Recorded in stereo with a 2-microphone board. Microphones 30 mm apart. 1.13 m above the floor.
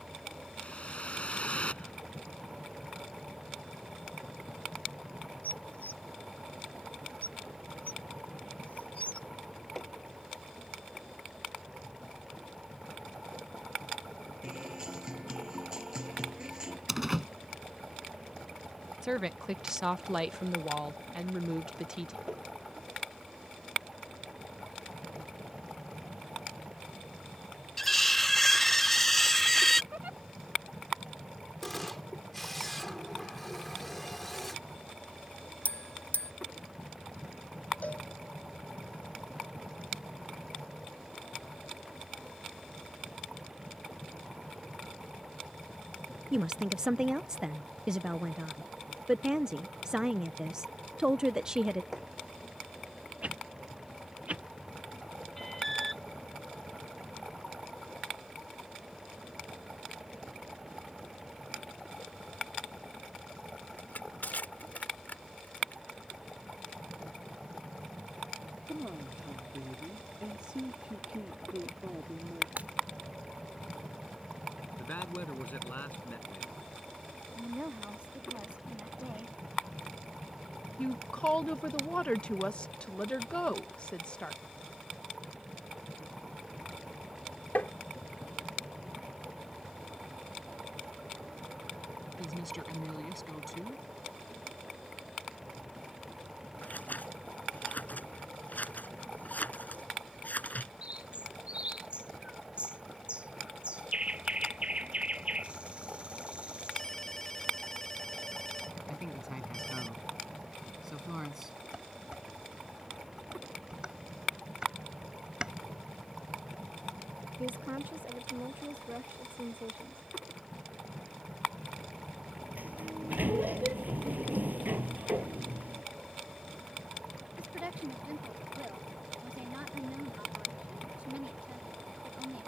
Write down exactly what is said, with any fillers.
Servant clicked soft light from the wall and removed the tea table. You must think of something else then, Isabel went on. But Pansy, sighing at this, told her that she had a... Come on, top baby, and see if you can't go Bobby more. The bad weather was at last met with. Millhouse it was from that day. You called over the water to us to let her go, said Stark. Does Mister Emilius go too? He is conscious of a tumultuous rush of sensations. His production of Dimple at will was a not unknown operation to many attempts, but only a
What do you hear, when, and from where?
0.6 s a whoosh: 40° left (ahead or behind)
5.4 s dishes clattering: 55° left (ahead or behind)
9.8 s hammering: 5° left (ahead or behind)
14.4 s a guitar: 25° right (ahead or behind)
16.9 s a door slam: 10° right (ahead or behind)
19.0 s a woman speaking: 15° right (ahead or behind)
22.3 s tapping: 30° right (ahead or behind)
27.8 s cutlery clinking: 5° left (ahead or behind)
29.9 s a giggle: 65° right (ahead or behind)
31.6 s a camera shutter: 5° left (ahead or behind)
35.6 s a bell: 80° left
37.8 s a cowbell: 50° left (ahead or behind)
46.3 s a woman speaking: 20° right (ahead or behind)
51.9 s hammering: 5° right (ahead or behind)
53.2 s a whoosh: 45° right (ahead or behind)
55.4 s an alarm: 5° left (ahead or behind)
63.8 s crushing: 75° left (ahead or behind)
68.7 s a woman speaking: 35° right (ahead or behind)
72.6 s breaking glass: 70° right (ahead or behind)
74.8 s a man speaking: 60° left (ahead or behind)
77.3 s a woman speaking: 50° right (ahead or behind)
80.8 s a woman speaking: 35° left (ahead or behind)
87.5 s tapping: 75° left (ahead or behind)
92.2 s a woman speaking: 5° right (ahead or behind)
96.6 s scissors: 65° left (ahead or behind)
100.8 s a bird: 35° right (ahead or behind)
106.7 s a ringtone: 15° left (ahead or behind)
108.9 s a man speaking: 15° right (ahead or behind)
111.7 s dishes clattering: 30° right (ahead or behind)
117.4 s a woman speaking: 85° right
122.5 s a sliding door: 80° right
127.4 s a woman speaking: 50° right (ahead or behind)